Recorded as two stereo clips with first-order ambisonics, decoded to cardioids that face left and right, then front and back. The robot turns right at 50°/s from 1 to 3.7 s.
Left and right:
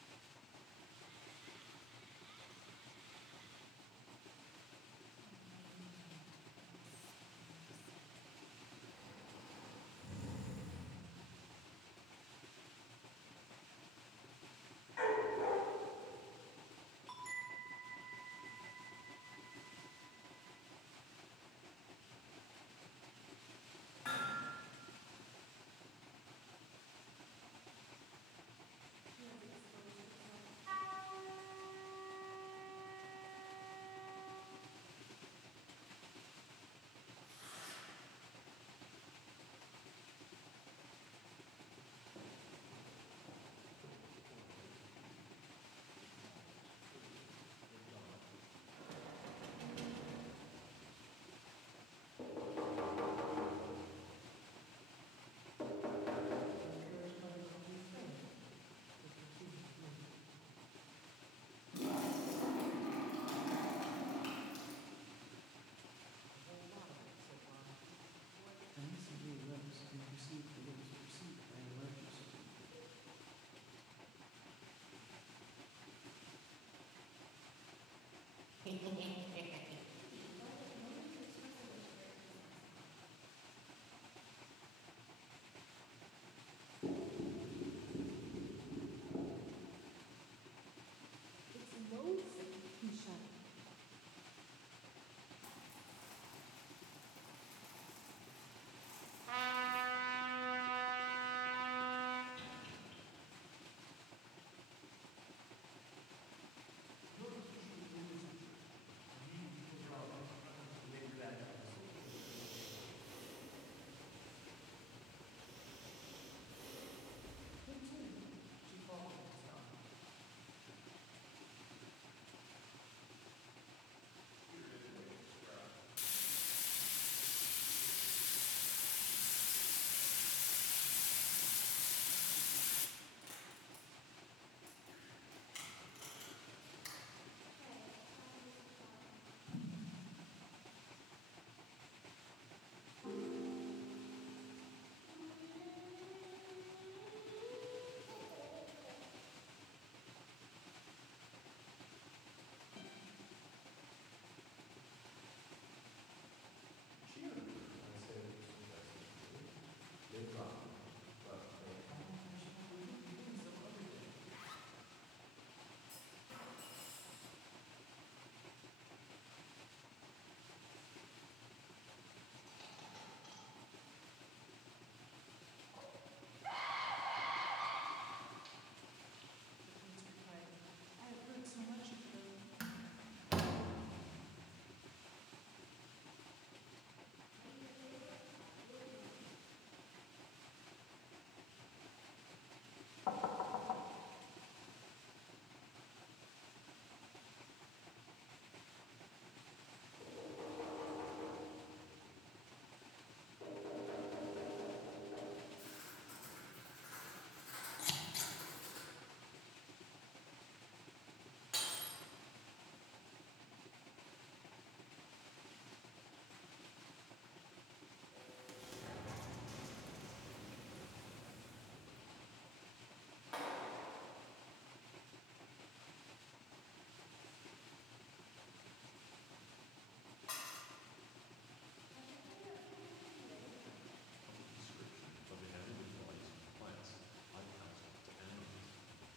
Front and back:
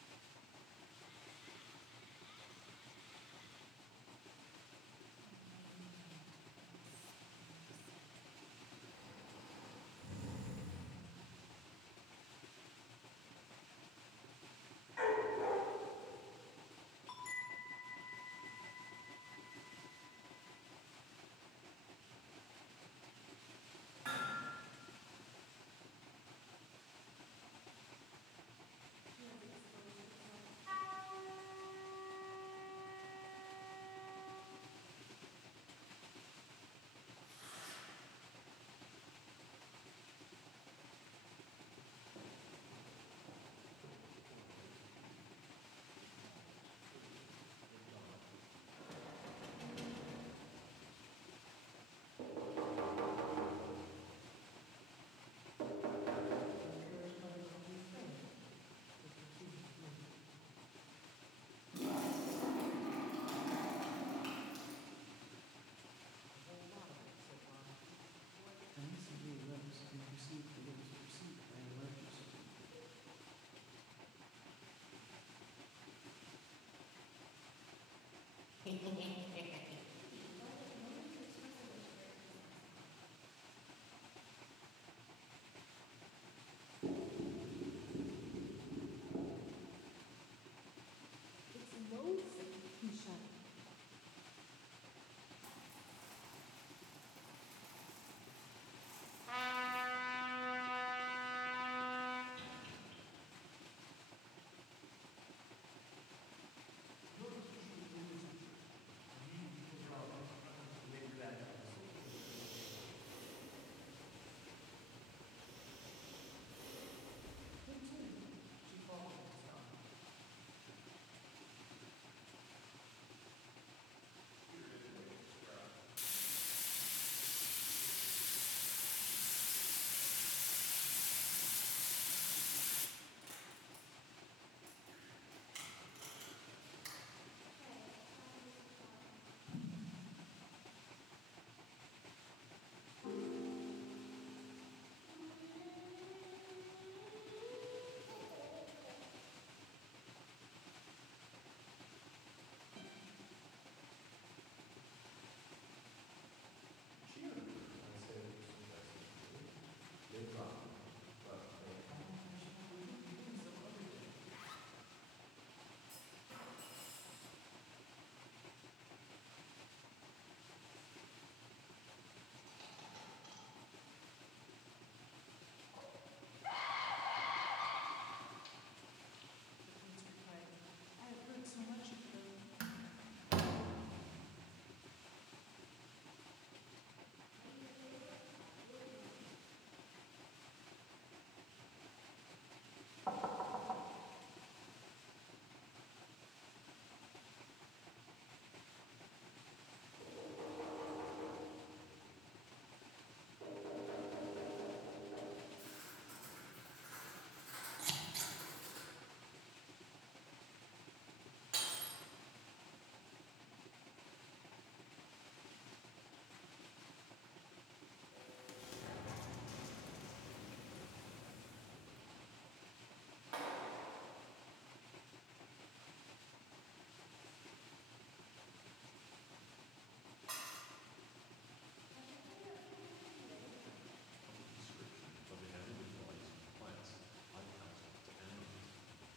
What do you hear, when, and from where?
5.2 s whispering: 165° left, 0.8 m
8.9 s snoring: straight behind, 2.0 m
15.0 s a dog barking: 75° left, 1.9 m
17.1 s a bell: 20° right, 0.6 m
24.1 s hammering: 145° left, 2 m
29.1 s a woman speaking: 130° right, 0.8 m
30.7 s a flute: 115° right, 0.5 m
37.2 s tearing paper: 130° left, 3 m
42.1 s footsteps: 175° left, 1.2 m; by 44.2 s 165° left, 2.0 m
44.3 s a man speaking: 170° left, 0.7 m
48.7 s knocking: 100° right, 0.7 m
52.2 s knocking: 165° left, 1.0 m
56.6 s a woman speaking: 85° right, 1.1 m
61.7 s a splash: 115° left, 2.5 m
66.3 s a man speaking: 75° right, 0.8 m
68.8 s a man speaking: 165° right, 0.6 m
72.7 s a cowbell: 120° left, 2.5 m
78.7 s laughter: 70° right, 1.2 m
80.0 s a woman speaking: 50° left, 1.7 m
86.8 s tapping: 145° left, 1.5 m
91.5 s a woman speaking: 55° right, 0.5 m
95.4 s crumpling: 105° left, 2 m
99.3 s a trumpet: 95° right, 0.6 m
102.3 s a cough: 135° left, 3 m
107.1 s a man speaking: 50° left, 1.7 m
109.8 s a man speaking: 45° left, 1.6 m
111.9 s breathing: 150° right, 1.9 m
117.7 s a man speaking: 155° left, 1.6 m
124.5 s a man speaking: 105° left, 2.5 m
126.0 s frying: 70° left, 0.6 m
133.0 s a crack: 125° left, 2 m
135.5 s tape being pulled: 135° left, 2.0 m
137.6 s a woman speaking: 70° left, 3 m
139.5 s a thud: 65° left, 2.0 m
143.0 s a piano: 20° left, 1.1 m
145.0 s singing: 150° right, 2.5 m
148.1 s a child speaking: 155° right, 1.6 m
152.8 s a guitar: 140° left, 1.1 m
157.0 s a man speaking: 140° left, 2.5 m
162.3 s a man speaking: 125° left, 1.8 m
164.2 s a zipper: 50° left, 0.5 m
165.9 s a clunk: 115° left, 1.9 m
172.4 s a dropped coin: 160° left, 2 m
175.7 s a scream: 20° right, 1.0 m
179.7 s a woman speaking: 40° right, 1.0 m
182.6 s a door slam: 165° right, 0.6 m
187.4 s a woman speaking: 135° left, 1.2 m
193.1 s knocking: 100° left, 0.6 m
200.0 s knocking: 135° left, 2.5 m
205.6 s writing: 125° left, 2.5 m
207.8 s scissors: 130° left, 0.7 m
211.5 s breaking glass: 175° left, 1.1 m
218.1 s an explosion: straight ahead, 0.8 m
223.3 s a clap: 170° left, 1.3 m
230.3 s dishes clattering: 120° left, 1.1 m
231.9 s a woman speaking: 50° left, 1.8 m
234.3 s a man speaking: 85° left, 1.0 m